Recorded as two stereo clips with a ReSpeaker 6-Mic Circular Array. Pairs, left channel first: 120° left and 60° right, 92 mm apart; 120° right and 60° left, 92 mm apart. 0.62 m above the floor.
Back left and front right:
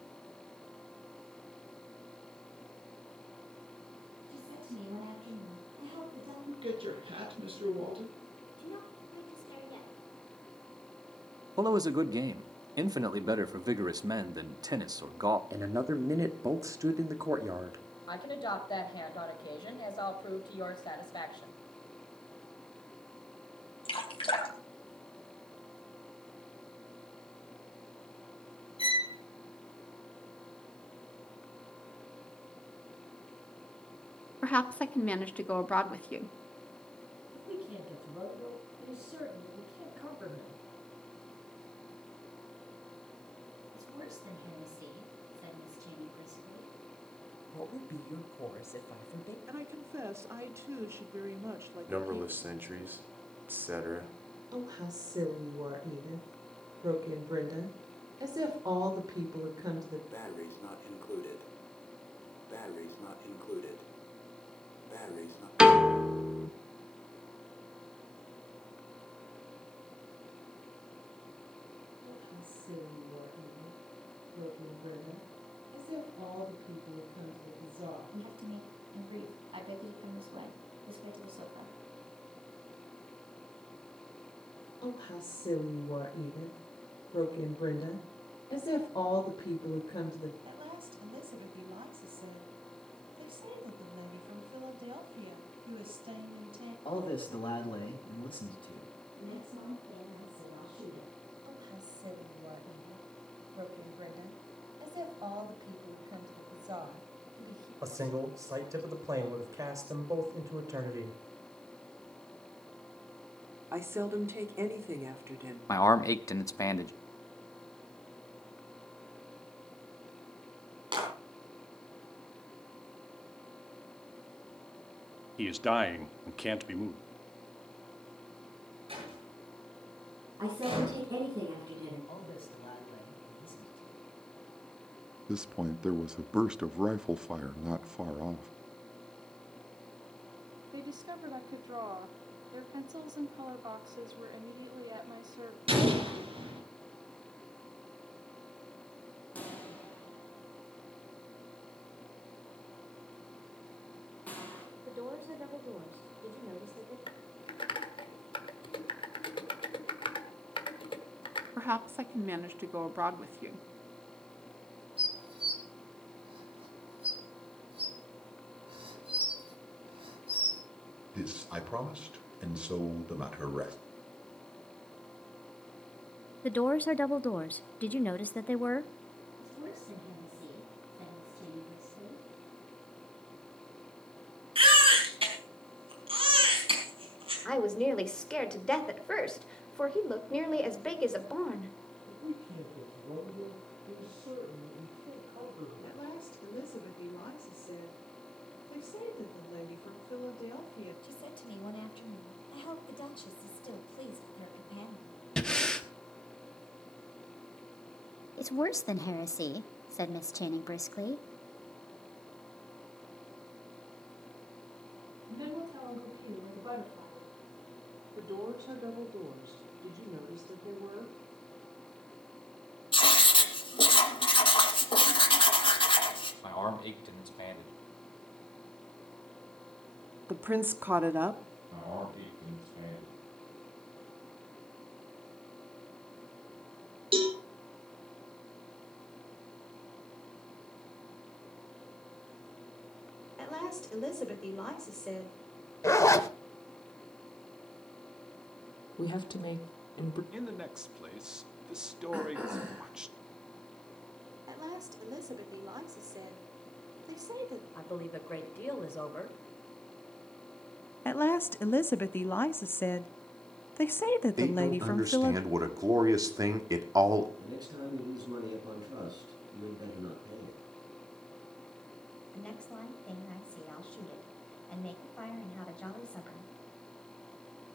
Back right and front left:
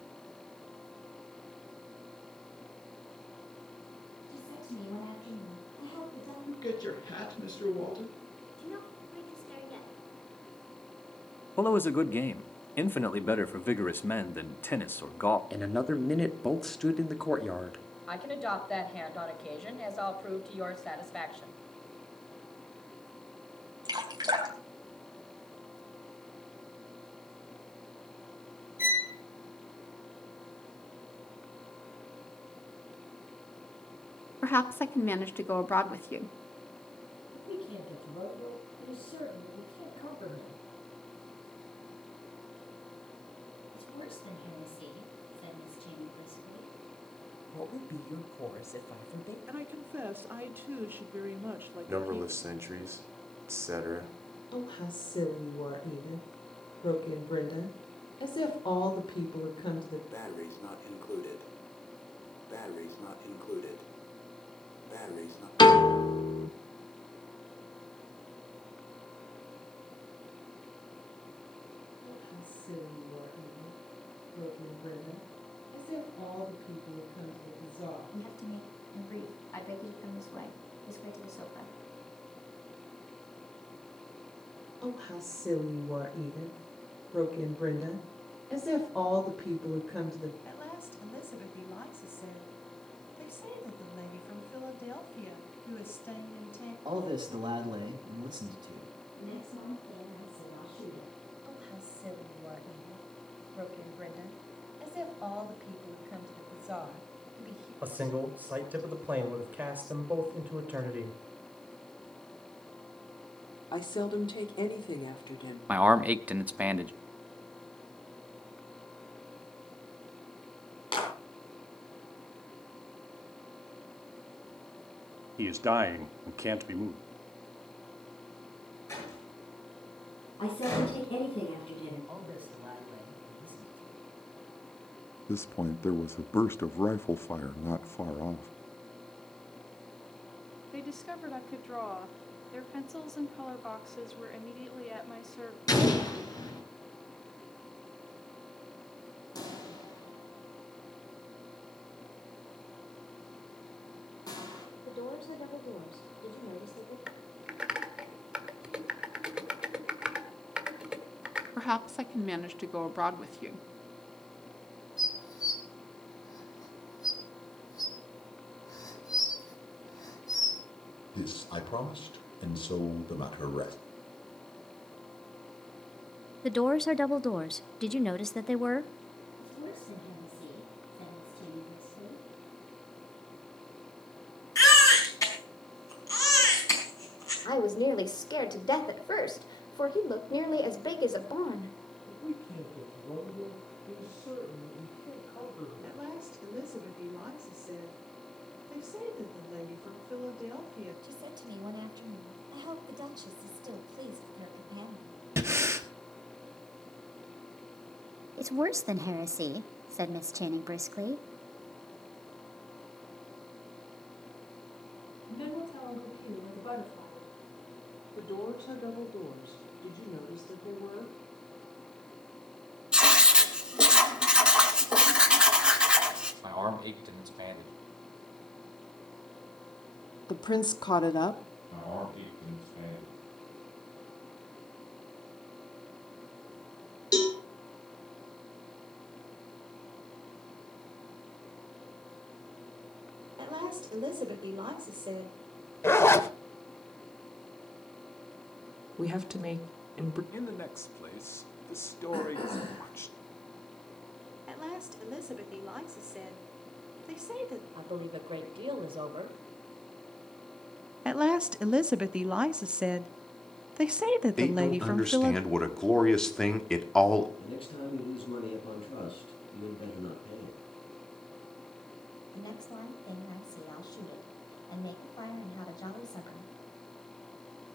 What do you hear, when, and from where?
4.3 s a woman speaking: 65° right, 6 m; by 6.4 s 80° right, 8 m
6.5 s a man speaking: 75° right, 7.5 m
8.5 s a woman speaking: 155° left, 6 m
11.6 s a man speaking: 60° right, 0.8 m
15.5 s a man speaking: 35° right, 1.3 m
18.1 s a woman speaking: 155° left, 3 m
23.9 s dripping: 105° left, 3.5 m
28.8 s a violin: 125° left, 3.5 m
34.4 s a woman speaking: 170° right, 1.0 m
37.3 s a man speaking: 130° right, 5.5 m
43.7 s a woman speaking: 110° right, 6 m
47.5 s a woman speaking: straight behind, 2 m
49.5 s a woman speaking: 5° right, 1.4 m
51.9 s a man speaking: 5° left, 1.8 m
54.5 s a woman speaking: 100° right, 2 m
60.1 s breathing: straight behind, 1.7 m
65.6 s a piano: 140° right, 1.8 m
72.0 s a woman speaking: 85° right, 10 m
78.1 s a woman speaking: 60° right, 5 m
84.8 s a woman speaking: 155° left, 2.5 m
90.5 s a woman speaking: 55° right, 3.5 m
96.8 s a man speaking: 100° left, 3.5 m
99.2 s a woman speaking: 95° right, 10 m
101.5 s a woman speaking: 20° right, 3 m
107.8 s a man speaking: 10° right, 3 m
113.7 s a woman speaking: 115° right, 1.9 m
115.7 s a man speaking: 120° left, 0.8 m
120.9 s a clap: 90° right, 5 m
125.4 s a man speaking: 25° left, 0.9 m
128.9 s a door slam: 65° right, 8.5 m
130.4 s a woman speaking: 100° right, 8 m
132.1 s a man speaking: 135° left, 4.5 m
135.3 s a man speaking: 130° right, 0.6 m
140.7 s a woman speaking: 35° right, 1.4 m
145.7 s an explosion: 70° right, 3 m
149.3 s a pop: 165° right, 4.5 m
154.8 s a woman speaking: 125° right, 1.6 m
157.1 s typing on a keyboard: 140° left, 1.3 m
161.6 s a woman speaking: 20° right, 0.8 m
165.0 s dishes clattering: 70° right, 3 m
171.1 s a man speaking: 140° right, 2.5 m
176.4 s a woman speaking: 160° left, 0.5 m
179.4 s a woman speaking: 115° right, 5 m
184.6 s a baby crying: 65° right, 4.5 m
187.4 s a woman speaking: 160° right, 1.9 m
192.1 s a man speaking: 60° right, 3 m
195.8 s a woman speaking: 140° left, 2.5 m
201.0 s a woman speaking: 100° left, 3 m
205.4 s breathing: 45° left, 1.1 m
208.4 s a woman speaking: 90° left, 0.6 m
215.3 s a woman speaking: 100° right, 7.5 m
218.2 s a woman speaking: 90° right, 2.0 m
222.9 s writing: 140° left, 1.6 m
226.4 s a man speaking: 100° left, 3 m
230.3 s a woman speaking: 120° right, 0.8 m
231.7 s a man speaking: 110° right, 9.5 m
237.1 s a cowbell: 70° right, 4 m
243.4 s a woman speaking: 35° left, 3 m
245.8 s a zipper: 175° left, 0.9 m
249.0 s a woman speaking: 145° left, 1.3 m
250.3 s a man speaking: 130° right, 1.0 m
252.1 s throat clearing: 135° right, 5.5 m
254.5 s a woman speaking: 20° right, 2 m
257.8 s a woman speaking: 55° left, 2 m
261.1 s a woman speaking: 120° left, 0.5 m
264.4 s a man speaking: 40° right, 1.6 m
267.4 s a man speaking: 105° right, 6 m
272.3 s a woman speaking: 160° right, 3.5 m